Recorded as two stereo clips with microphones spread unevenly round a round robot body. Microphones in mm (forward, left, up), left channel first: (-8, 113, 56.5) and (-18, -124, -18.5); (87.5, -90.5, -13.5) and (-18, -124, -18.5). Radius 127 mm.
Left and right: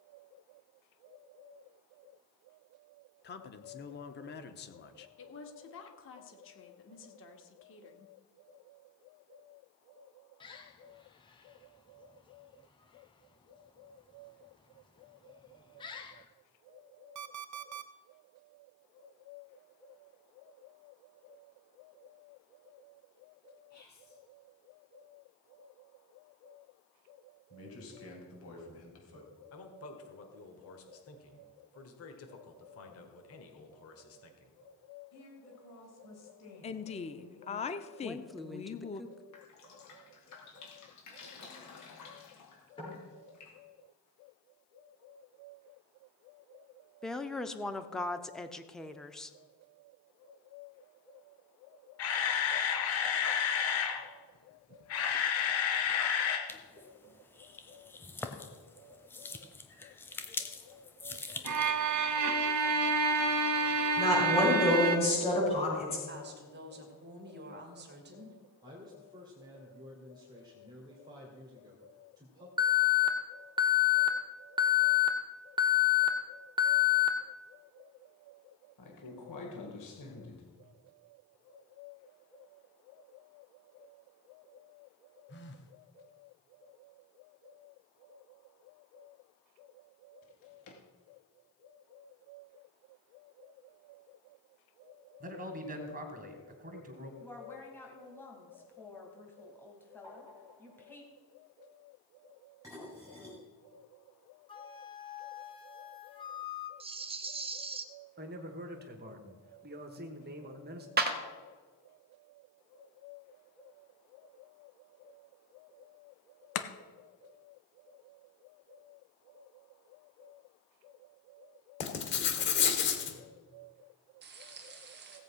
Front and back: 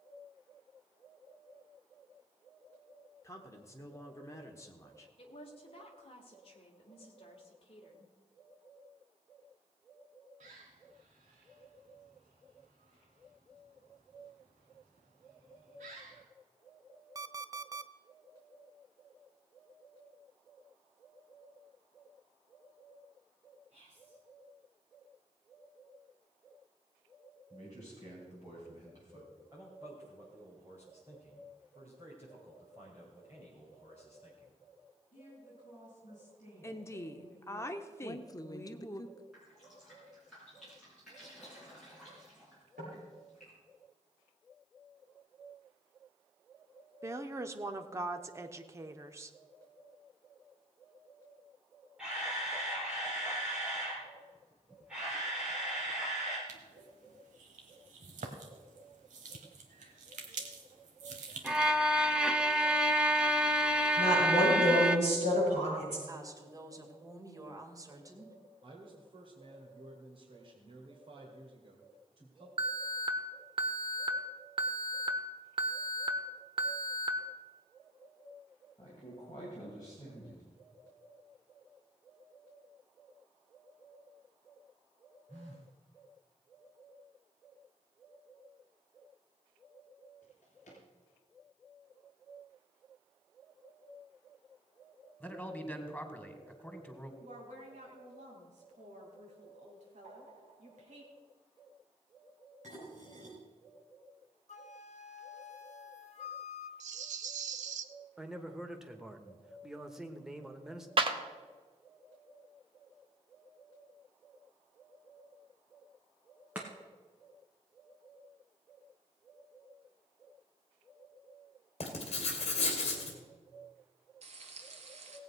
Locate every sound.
3.2 s a man speaking: 55° left, 1.0 m
5.2 s a woman speaking: 50° left, 1.6 m
10.4 s a bird: 160° left, 1.2 m
17.1 s an alarm clock: 100° right, 0.7 m
23.7 s whispering: 140° left, 6 m
27.5 s a man speaking: 125° left, 3.5 m
29.5 s a man speaking: 125° left, 1.7 m
35.1 s a woman speaking: 75° left, 6 m
36.6 s a woman speaking: 20° left, 0.7 m
38.0 s a woman speaking: 25° right, 0.9 m
39.3 s dripping: 110° left, 4 m
42.8 s knocking: 160° left, 6.5 m
47.0 s a woman speaking: 150° right, 0.7 m
52.0 s a camera shutter: 110° left, 1.7 m
56.5 s crushing: 170° left, 1.1 m
61.4 s a violin: 80° right, 1.1 m
64.0 s a woman speaking: 155° left, 6.5 m
66.1 s a woman speaking: 110° right, 2 m
68.6 s a man speaking: 150° right, 1.8 m
72.6 s an alarm: 140° right, 1.0 m
78.8 s a man speaking: 90° left, 2.5 m
85.3 s a phone buzzing: 135° left, 1.3 m
90.2 s a drawer: 75° left, 2.5 m
95.2 s a man speaking: 65° right, 2 m
97.2 s a woman speaking: 175° left, 3 m
100.0 s tapping: 165° left, 6.5 m
102.6 s dishes clattering: 165° right, 5 m
104.5 s a flute: 20° left, 1.1 m
106.8 s a rattle: 165° right, 0.7 m
108.2 s a man speaking: 80° right, 1.1 m
111.0 s a clap: 130° right, 1.3 m
116.5 s chopping: 115° left, 0.9 m
121.8 s writing: 35° left, 1.8 m
124.2 s frying: 145° right, 1.8 m